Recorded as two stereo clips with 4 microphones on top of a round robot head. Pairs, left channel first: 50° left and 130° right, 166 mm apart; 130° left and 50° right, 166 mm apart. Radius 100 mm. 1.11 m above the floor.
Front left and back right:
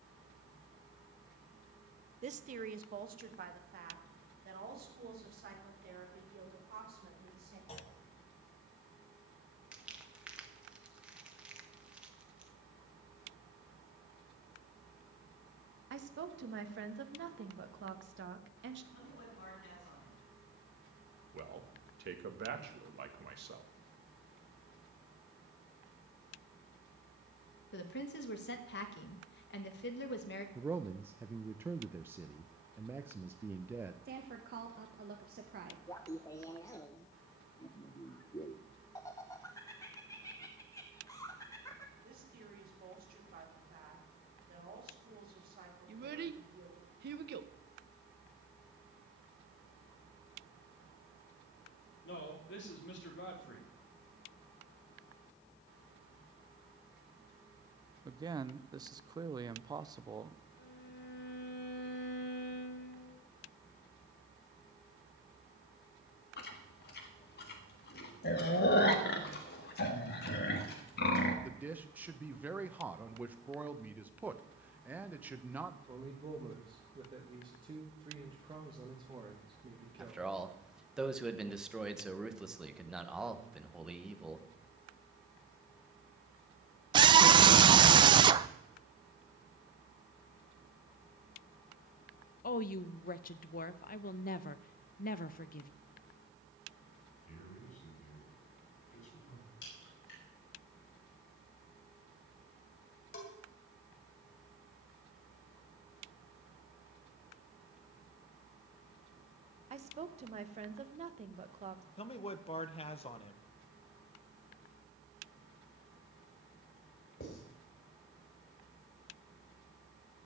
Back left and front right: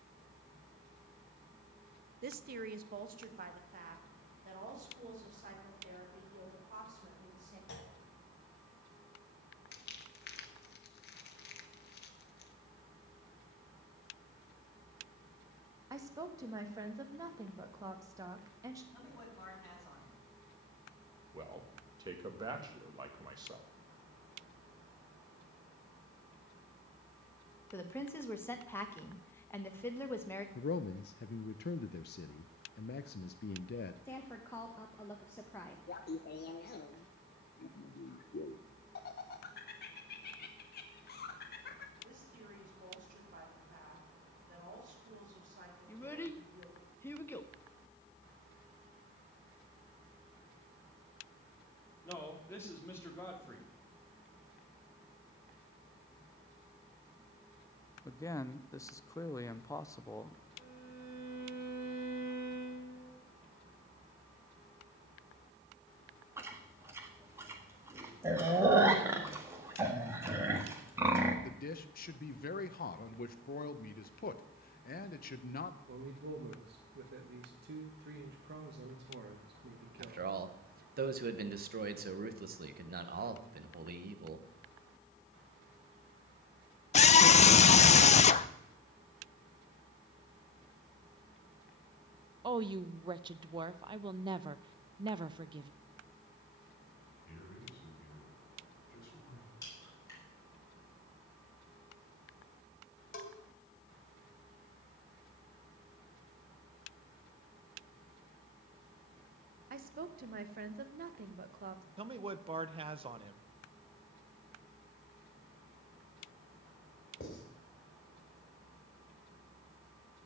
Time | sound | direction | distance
2.2 | a woman speaking | 80° right | 0.6 m
7.7 | a clunk | 110° left | 2 m
9.7 | crumpling | 145° left | 1.2 m
15.9 | a woman speaking | 125° right | 1.6 m
18.9 | a man speaking | 60° left | 8 m
21.3 | a man speaking | 115° right | 1.9 m
27.7 | a woman speaking | 50° left | 1.7 m
30.6 | a man speaking | 155° left | 0.5 m
34.0 | a woman speaking | 155° right | 1.1 m
35.9 | laughter | 120° left | 0.8 m
42.0 | a woman speaking | 95° right | 4.5 m
45.9 | a child speaking | 155° right | 0.8 m
52.0 | a man speaking | 50° left | 3 m
58.0 | a man speaking | 175° right | 0.6 m
60.6 | a violin | 25° left | 3 m
66.4 | chewing | 25° left | 1.6 m
71.4 | a man speaking | 150° left | 1.0 m
75.9 | a man speaking | 70° right | 1.6 m
80.0 | a man speaking | 45° right | 1.3 m
86.9 | a scream | 170° left | 0.6 m
92.4 | a woman speaking | 10° left | 0.7 m
97.2 | a man speaking | 95° left | 4.5 m
99.6 | a crack | 55° left | 5.5 m
103.1 | a bell | 90° left | 2 m
109.7 | a woman speaking | 80° right | 1.1 m
112.0 | a man speaking | straight ahead | 0.9 m
117.2 | writing | 90° left | 4.5 m